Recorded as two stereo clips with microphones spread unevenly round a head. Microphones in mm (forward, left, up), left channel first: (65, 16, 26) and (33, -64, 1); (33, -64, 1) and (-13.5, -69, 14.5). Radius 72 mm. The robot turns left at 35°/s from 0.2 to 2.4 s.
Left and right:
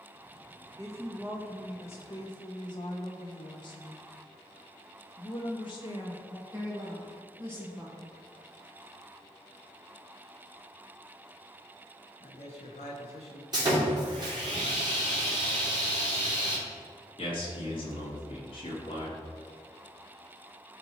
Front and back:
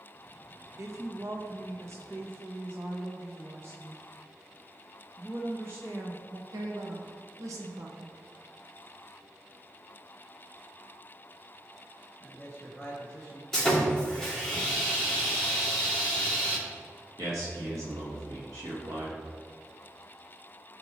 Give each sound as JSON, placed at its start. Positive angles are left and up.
{"t": 0.8, "sound": "a woman speaking", "azimuth_deg": 175, "distance_m": 0.8}
{"t": 6.5, "sound": "a woman speaking", "azimuth_deg": 180, "distance_m": 1.3}
{"t": 12.2, "sound": "a man speaking", "azimuth_deg": 85, "distance_m": 1.9}
{"t": 13.5, "sound": "sawing", "azimuth_deg": -75, "distance_m": 2.5}
{"t": 17.2, "sound": "a man speaking", "azimuth_deg": 125, "distance_m": 1.5}